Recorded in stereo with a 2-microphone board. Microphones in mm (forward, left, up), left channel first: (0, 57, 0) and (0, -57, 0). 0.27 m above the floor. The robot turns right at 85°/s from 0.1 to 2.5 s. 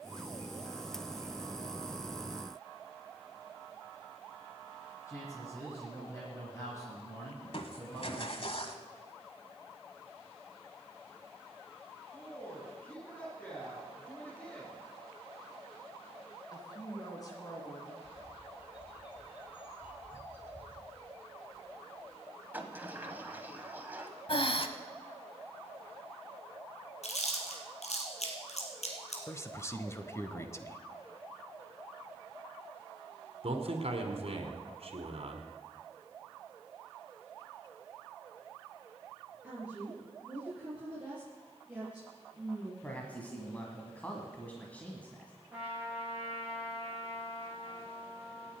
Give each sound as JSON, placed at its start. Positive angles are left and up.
{"t": 5.1, "sound": "a man speaking", "side_deg": 25, "distance_m": 8.5}
{"t": 7.4, "sound": "crushing", "side_deg": 50, "distance_m": 1.0}
{"t": 12.1, "sound": "a woman speaking", "side_deg": 15, "distance_m": 7.5}
{"t": 16.5, "sound": "a woman speaking", "side_deg": 35, "distance_m": 3.0}
{"t": 18.0, "sound": "a bird", "side_deg": -10, "distance_m": 3.0}
{"t": 22.5, "sound": "a sliding door", "side_deg": -15, "distance_m": 1.2}
{"t": 24.3, "sound": "breathing", "side_deg": 50, "distance_m": 0.8}
{"t": 27.0, "sound": "chewing", "side_deg": 70, "distance_m": 3.0}
{"t": 29.3, "sound": "a man speaking", "side_deg": 25, "distance_m": 0.9}
{"t": 33.4, "sound": "a man speaking", "side_deg": -60, "distance_m": 2.0}
{"t": 39.4, "sound": "a woman speaking", "side_deg": -10, "distance_m": 5.5}
{"t": 42.8, "sound": "a man speaking", "side_deg": 15, "distance_m": 1.8}
{"t": 45.5, "sound": "a trumpet", "side_deg": -15, "distance_m": 8.0}